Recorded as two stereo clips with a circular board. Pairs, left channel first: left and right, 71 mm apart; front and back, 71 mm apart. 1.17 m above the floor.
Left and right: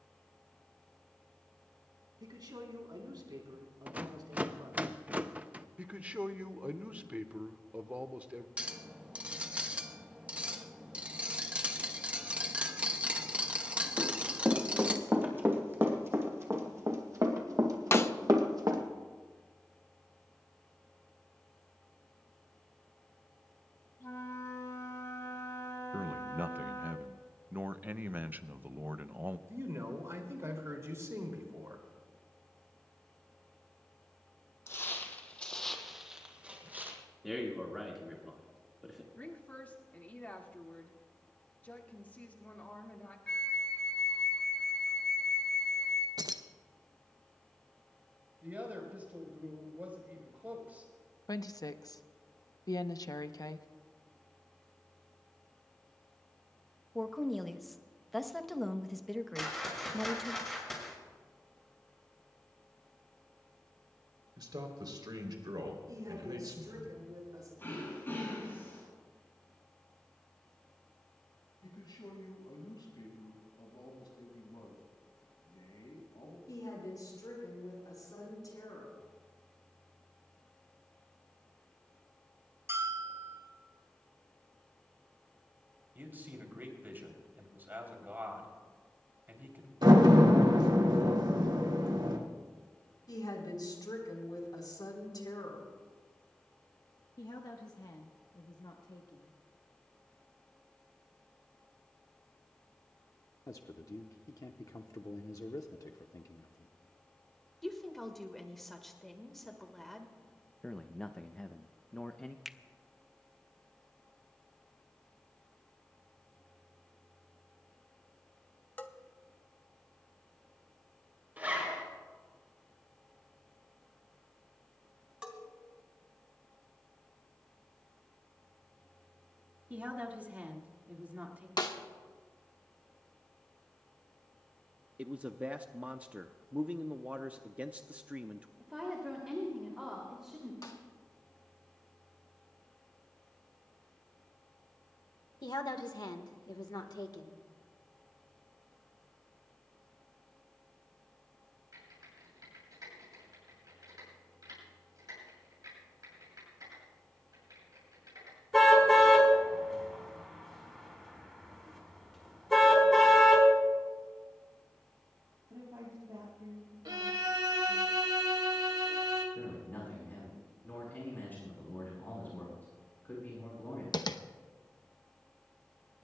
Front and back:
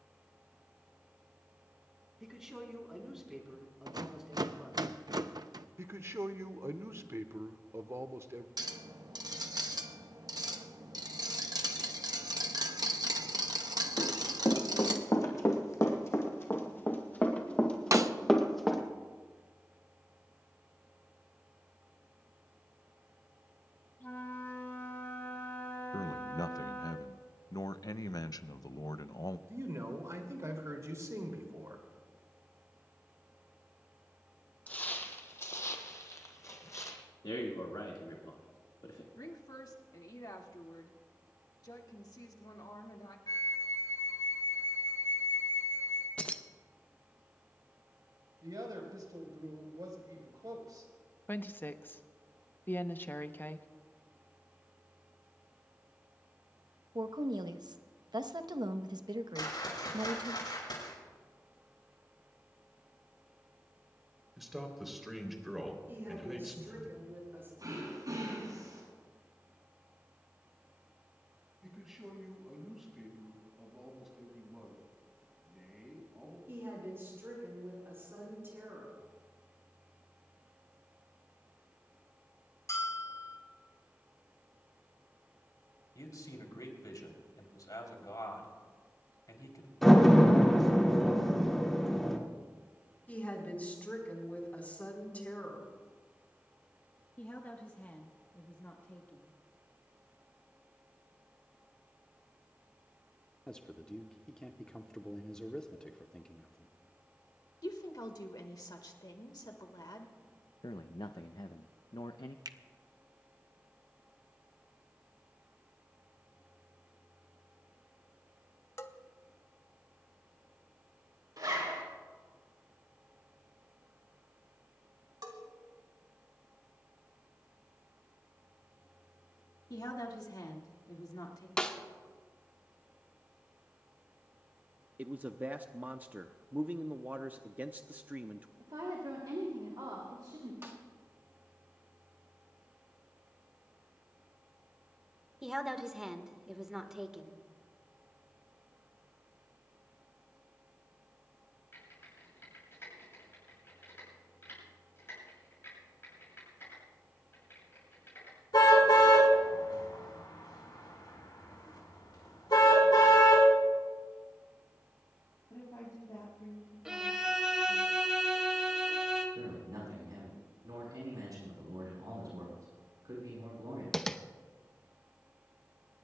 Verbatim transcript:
He could show you a newspaper of almost every color. He could show you a newspaper of almost every... Nothing in heaven, nor any mansion of the Lord in all. Do you know, I think I've heard you sing before. There you are right, he replied. But if it... Drink first and eat afterward. Judkins seized one arm and I... The other pistol duel wasn't even close. twenty-six. Vienna cherry cake. Poor Cornelius, thus left alone with his bitter grief, muttered to... You stopped the strange girl he had been stricken with us. He could show you a newspaper of almost every mother. Nay, almost... He had been stricken with a sudden terror. He had seen a great vision, and was as a god, and he could... He had been stricken with a sudden terror. He held out his hand, it was not taken. As for the Duke, he can't be comfortable in his arithmetic for thinking of them. You think I'll do any such thing, said the lad. Surely nothing in heaven, nor any... He held out his hand, it was not taken. It was a vast monster, moving in the waters against the stream and... If I had thrown anything at all, it shouldn't... He held out his hand, it was not taken. Could be more glorious.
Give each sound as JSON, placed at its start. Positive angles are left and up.
{"t": 2.2, "sound": "a man speaking", "azimuth_deg": -95, "distance_m": 3.5}
{"t": 3.9, "sound": "a rattle", "azimuth_deg": -160, "distance_m": 0.5}
{"t": 5.8, "sound": "a man speaking", "azimuth_deg": -150, "distance_m": 0.8}
{"t": 8.6, "sound": "a clink", "azimuth_deg": -160, "distance_m": 0.9}
{"t": 14.0, "sound": "running footsteps", "azimuth_deg": -20, "distance_m": 3.0}
{"t": 17.9, "sound": "a snare drum", "azimuth_deg": 140, "distance_m": 0.6}
{"t": 24.0, "sound": "a flute", "azimuth_deg": 55, "distance_m": 1.7}
{"t": 25.9, "sound": "a man speaking", "azimuth_deg": -25, "distance_m": 0.5}
{"t": 29.5, "sound": "a man speaking", "azimuth_deg": -135, "distance_m": 2.5}
{"t": 34.7, "sound": "footsteps", "azimuth_deg": 60, "distance_m": 1.7}
{"t": 37.2, "sound": "a man speaking", "azimuth_deg": -5, "distance_m": 1.7}
{"t": 39.1, "sound": "a woman speaking", "azimuth_deg": 20, "distance_m": 2.0}
{"t": 43.3, "sound": "a flute", "azimuth_deg": 15, "distance_m": 2.5}
{"t": 46.2, "sound": "keys jangling", "azimuth_deg": -70, "distance_m": 0.6}
{"t": 48.4, "sound": "a woman speaking", "azimuth_deg": -155, "distance_m": 4.0}
{"t": 51.3, "sound": "a woman speaking", "azimuth_deg": 60, "distance_m": 0.7}
{"t": 57.0, "sound": "a woman speaking", "azimuth_deg": 180, "distance_m": 0.8}
{"t": 59.4, "sound": "a whoosh", "azimuth_deg": 5, "distance_m": 5.5}
{"t": 64.4, "sound": "a man speaking", "azimuth_deg": -95, "distance_m": 3.0}
{"t": 65.9, "sound": "a woman speaking", "azimuth_deg": -120, "distance_m": 9.0}
{"t": 67.6, "sound": "throat clearing", "azimuth_deg": 150, "distance_m": 6.5}
{"t": 71.6, "sound": "a man speaking", "azimuth_deg": 95, "distance_m": 5.5}
{"t": 76.5, "sound": "a woman speaking", "azimuth_deg": 125, "distance_m": 8.0}
{"t": 82.7, "sound": "a bell", "azimuth_deg": -40, "distance_m": 4.0}
{"t": 86.0, "sound": "a man speaking", "azimuth_deg": -30, "distance_m": 3.0}
{"t": 89.8, "sound": "a door slam", "azimuth_deg": -85, "distance_m": 2.0}
{"t": 93.1, "sound": "a woman speaking", "azimuth_deg": 70, "distance_m": 4.0}
{"t": 97.2, "sound": "a woman speaking", "azimuth_deg": 65, "distance_m": 1.1}
{"t": 103.5, "sound": "a man speaking", "azimuth_deg": 75, "distance_m": 0.8}
{"t": 107.6, "sound": "a woman speaking", "azimuth_deg": 0, "distance_m": 1.5}
{"t": 110.6, "sound": "a man speaking", "azimuth_deg": 15, "distance_m": 0.5}
{"t": 112.5, "sound": "a finger snap", "azimuth_deg": -175, "distance_m": 0.6}
{"t": 118.8, "sound": "a bell", "azimuth_deg": 30, "distance_m": 0.8}
{"t": 121.4, "sound": "a zipper", "azimuth_deg": -155, "distance_m": 3.5}
{"t": 125.2, "sound": "a bell", "azimuth_deg": -165, "distance_m": 2.5}
{"t": 129.7, "sound": "a woman speaking", "azimuth_deg": -25, "distance_m": 1.9}
{"t": 131.6, "sound": "a snare drum", "azimuth_deg": 75, "distance_m": 1.1}
{"t": 135.0, "sound": "a man speaking", "azimuth_deg": -140, "distance_m": 0.5}
{"t": 138.6, "sound": "a woman speaking", "azimuth_deg": -170, "distance_m": 2.5}
{"t": 140.6, "sound": "a snare drum", "azimuth_deg": 125, "distance_m": 1.5}
{"t": 145.4, "sound": "a woman speaking", "azimuth_deg": 95, "distance_m": 1.4}
{"t": 151.7, "sound": "typing on a keyboard", "azimuth_deg": -55, "distance_m": 7.0}
{"t": 158.5, "sound": "a car horn", "azimuth_deg": 5, "distance_m": 4.5}
{"t": 165.5, "sound": "a woman speaking", "azimuth_deg": -50, "distance_m": 6.0}
{"t": 166.8, "sound": "a violin", "azimuth_deg": -100, "distance_m": 1.9}
{"t": 169.3, "sound": "a man speaking", "azimuth_deg": 155, "distance_m": 8.5}
{"t": 173.9, "sound": "tapping", "azimuth_deg": 85, "distance_m": 0.7}